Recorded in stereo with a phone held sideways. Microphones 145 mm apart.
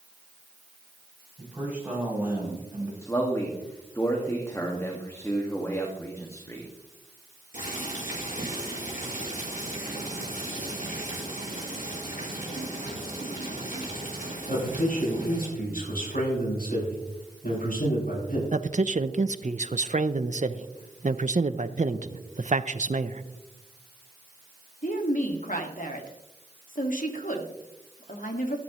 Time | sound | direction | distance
1.4 | a man speaking | 5° right (ahead or behind) | 7 m
3.0 | a man speaking | 20° left (ahead or behind) | 1.8 m
7.5 | boiling | 70° left (ahead or behind) | 6.5 m
14.5 | a man speaking | 85° left | 8 m
18.5 | a man speaking | 60° right (ahead or behind) | 0.6 m
24.8 | a woman speaking | 65° left (ahead or behind) | 1.8 m